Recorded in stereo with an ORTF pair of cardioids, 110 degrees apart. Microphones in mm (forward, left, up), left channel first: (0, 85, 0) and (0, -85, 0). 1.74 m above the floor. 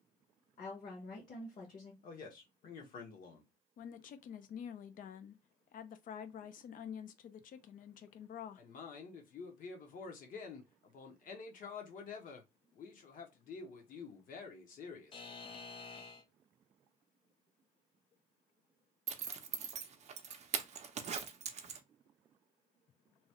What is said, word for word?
I'll run right down to Fletcher's and... Oh, yes. Bring your friend along. When the chicken is nearly done, add the fried rice and onions to the chicken and chicken broth. And mind, if you appear before us again, upon any charge whatever, we shall have to deal with you very seriously.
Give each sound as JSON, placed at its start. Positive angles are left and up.
{"t": 0.6, "sound": "a woman speaking", "azimuth_deg": 50, "distance_m": 1.4}
{"t": 2.0, "sound": "a man speaking", "azimuth_deg": 55, "distance_m": 1.3}
{"t": 3.8, "sound": "a woman speaking", "azimuth_deg": 55, "distance_m": 0.6}
{"t": 8.6, "sound": "a man speaking", "azimuth_deg": 55, "distance_m": 1.1}
{"t": 15.1, "sound": "a buzzer", "azimuth_deg": 30, "distance_m": 0.5}
{"t": 19.1, "sound": "a zipper", "azimuth_deg": -40, "distance_m": 0.6}